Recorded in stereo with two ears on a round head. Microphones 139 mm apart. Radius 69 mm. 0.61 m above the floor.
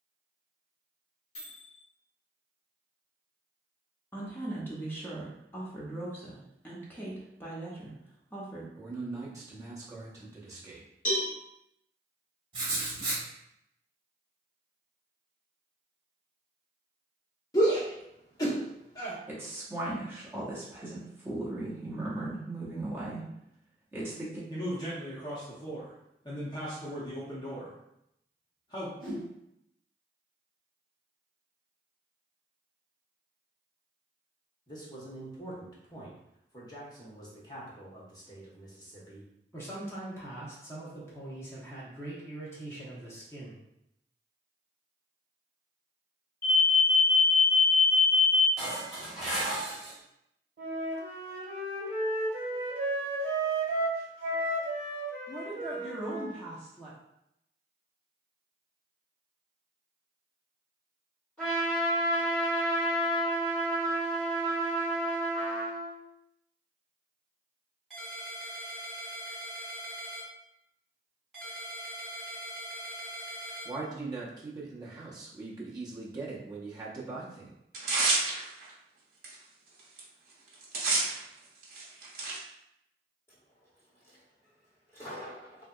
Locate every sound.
1.4 s a microwave: 40° left (ahead or behind), 1.5 m
4.1 s a woman speaking: 15° left (ahead or behind), 0.6 m
8.8 s a man speaking: 20° right (ahead or behind), 0.7 m
11.1 s a cowbell: 60° left (ahead or behind), 1.4 m
12.5 s writing: 30° right (ahead or behind), 1.6 m
17.5 s a shout: 25° left (ahead or behind), 1.1 m
19.3 s a woman speaking: 15° right (ahead or behind), 1.0 m
24.5 s a man speaking: 25° left (ahead or behind), 0.6 m
29.0 s a whoosh: 5° left (ahead or behind), 1.7 m
34.7 s a man speaking: 25° left (ahead or behind), 1.0 m
39.5 s a man speaking: 15° left (ahead or behind), 0.9 m
46.4 s an alarm: 20° left (ahead or behind), 0.6 m
48.6 s dishes clattering: centre (ahead or behind), 1.6 m
50.6 s a flute: 60° right (ahead or behind), 1.3 m
55.3 s a woman speaking: 10° left (ahead or behind), 0.6 m
61.4 s a trumpet: 5° left (ahead or behind), 1.9 m
67.9 s a ringtone: centre (ahead or behind), 1.8 m
73.7 s a man speaking: 25° right (ahead or behind), 0.6 m
77.7 s tearing paper: 60° right (ahead or behind), 0.9 m
83.3 s a dropped coin: 15° left (ahead or behind), 1.6 m